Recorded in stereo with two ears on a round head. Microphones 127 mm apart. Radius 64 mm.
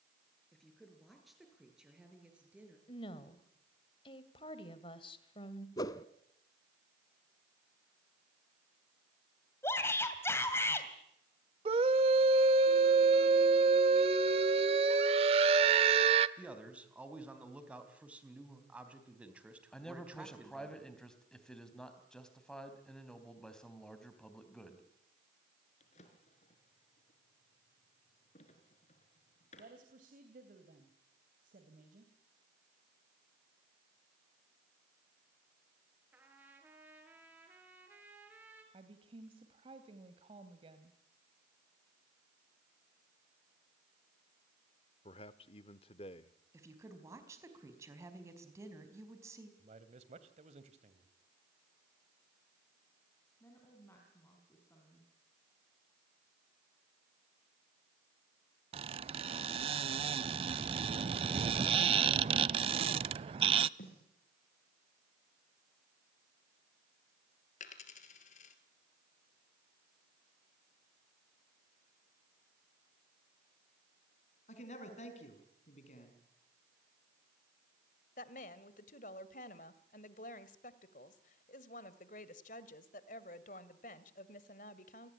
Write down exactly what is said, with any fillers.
If you could watch the creature having its dinner. No, a party of us from. What are you doing? The others, always on the lookout for some new object of interest. I never push a private interest if it is not justified and ennobled by some larger public good. Let us proceed thither then, said the Major. I became surprisingly calm again. Perhaps even today. If you could watch the creature having its dinner, you would see... You might have missed much that was interesting. Then old Maximov was summoned. I can never thank you, he began. That man with the two-dollar Panama and the glaring spectacles is one of the greatest judges that ever adorned the bench of Missinaba County.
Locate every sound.
0.5 s a woman speaking: 5° left (ahead or behind), 6.5 m; by 2.8 s 10° right (ahead or behind), 7 m
2.9 s a woman speaking: 35° left (ahead or behind), 2 m
5.8 s a whoosh: 30° left (ahead or behind), 0.9 m
9.6 s a shout: 20° left (ahead or behind), 2 m
11.7 s a scream: 40° right (ahead or behind), 1.2 m
16.4 s a man speaking: 10° right (ahead or behind), 3.5 m
19.7 s a man speaking: 5° left (ahead or behind), 3.5 m
25.8 s a drawer: 50° left (ahead or behind), 4 m
29.6 s a woman speaking: 65° right (ahead or behind), 3 m
36.1 s a trumpet: 10° right (ahead or behind), 3.5 m
38.7 s a woman speaking: 40° right (ahead or behind), 2 m
45.0 s a man speaking: 40° left (ahead or behind), 1.1 m
46.5 s a woman speaking: 20° right (ahead or behind), 4.5 m
49.6 s a man speaking: 50° right (ahead or behind), 2.5 m
53.4 s a woman speaking: 20° left (ahead or behind), 4.5 m
58.7 s a squeak: 40° right (ahead or behind), 0.5 m
63.8 s a snare drum: 70° left (ahead or behind), 9.5 m
67.6 s a dropped coin: 55° left (ahead or behind), 2.5 m
74.5 s a man speaking: 50° left (ahead or behind), 5 m
78.2 s a woman speaking: 60° left (ahead or behind), 1.9 m